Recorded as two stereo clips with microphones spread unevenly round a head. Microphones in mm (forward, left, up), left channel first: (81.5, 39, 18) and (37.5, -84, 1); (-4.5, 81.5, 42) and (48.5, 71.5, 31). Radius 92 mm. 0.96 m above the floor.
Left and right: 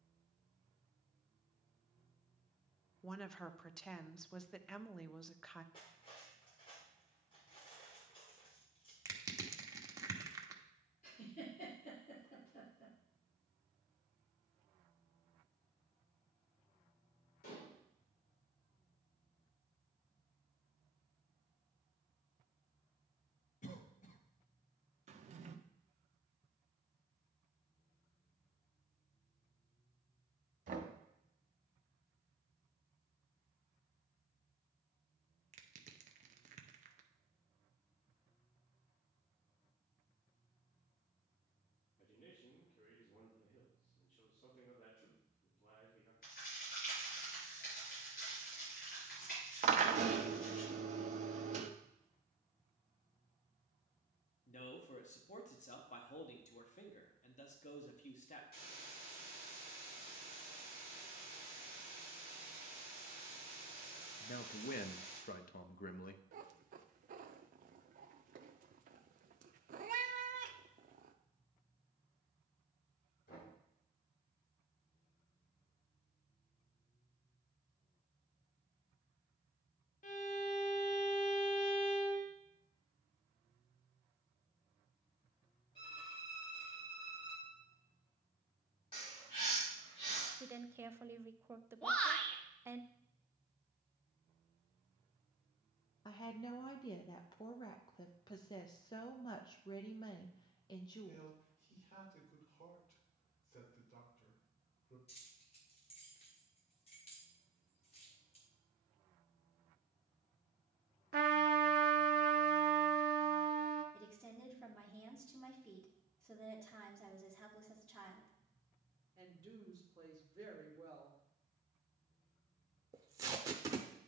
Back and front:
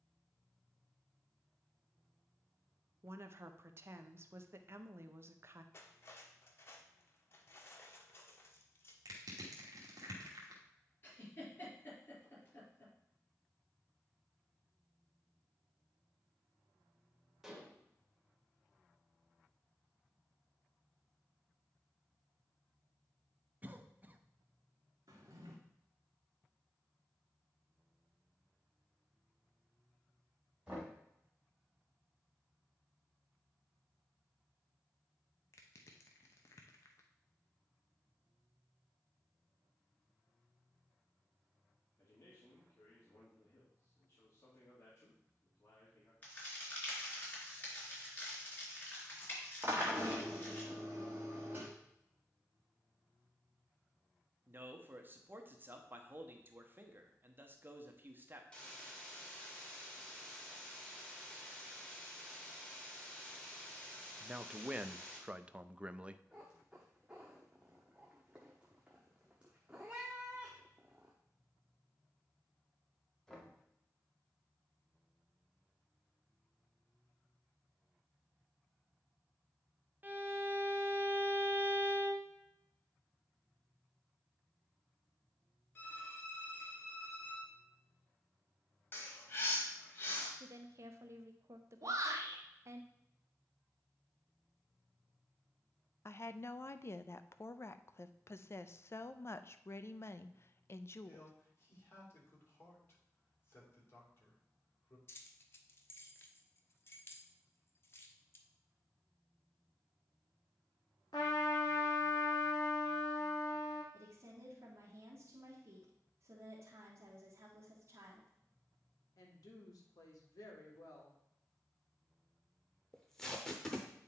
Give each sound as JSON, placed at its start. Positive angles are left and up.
{"t": 3.0, "sound": "a woman speaking", "azimuth_deg": -20, "distance_m": 0.6}
{"t": 5.7, "sound": "cutlery clinking", "azimuth_deg": 135, "distance_m": 1.1}
{"t": 9.1, "sound": "crushing", "azimuth_deg": -40, "distance_m": 1.1}
{"t": 11.0, "sound": "a giggle", "azimuth_deg": 120, "distance_m": 3.5}
{"t": 17.4, "sound": "dishes clattering", "azimuth_deg": 75, "distance_m": 2.0}
{"t": 23.6, "sound": "a cough", "azimuth_deg": 45, "distance_m": 1.1}
{"t": 25.1, "sound": "a drawer", "azimuth_deg": -75, "distance_m": 0.7}
{"t": 30.7, "sound": "knocking", "azimuth_deg": -95, "distance_m": 1.6}
{"t": 35.5, "sound": "crushing", "azimuth_deg": -140, "distance_m": 0.6}
{"t": 42.0, "sound": "a man speaking", "azimuth_deg": 125, "distance_m": 2.5}
{"t": 46.2, "sound": "a crack", "azimuth_deg": 115, "distance_m": 4.0}
{"t": 49.6, "sound": "a drill", "azimuth_deg": -80, "distance_m": 1.0}
{"t": 54.5, "sound": "a man speaking", "azimuth_deg": 40, "distance_m": 1.2}
{"t": 58.5, "sound": "a hiss", "azimuth_deg": 100, "distance_m": 2.5}
{"t": 64.2, "sound": "a man speaking", "azimuth_deg": 55, "distance_m": 0.6}
{"t": 66.3, "sound": "a cat meowing", "azimuth_deg": -100, "distance_m": 0.6}
{"t": 73.3, "sound": "knocking", "azimuth_deg": 85, "distance_m": 2.0}
{"t": 80.0, "sound": "a violin", "azimuth_deg": 45, "distance_m": 1.0}
{"t": 85.8, "sound": "a violin", "azimuth_deg": 130, "distance_m": 2.5}
{"t": 88.9, "sound": "a bird", "azimuth_deg": 130, "distance_m": 1.7}
{"t": 90.4, "sound": "a woman speaking", "azimuth_deg": -40, "distance_m": 0.7}
{"t": 91.8, "sound": "a shout", "azimuth_deg": -15, "distance_m": 1.7}
{"t": 96.0, "sound": "a woman speaking", "azimuth_deg": 130, "distance_m": 0.6}
{"t": 101.0, "sound": "a man speaking", "azimuth_deg": 125, "distance_m": 3.0}
{"t": 105.1, "sound": "keys jangling", "azimuth_deg": 130, "distance_m": 1.1}
{"t": 111.1, "sound": "a trumpet", "azimuth_deg": -145, "distance_m": 0.7}
{"t": 113.9, "sound": "a woman speaking", "azimuth_deg": -20, "distance_m": 1.6}
{"t": 119.2, "sound": "a woman speaking", "azimuth_deg": -175, "distance_m": 1.4}
{"t": 122.9, "sound": "tape being pulled", "azimuth_deg": -160, "distance_m": 0.6}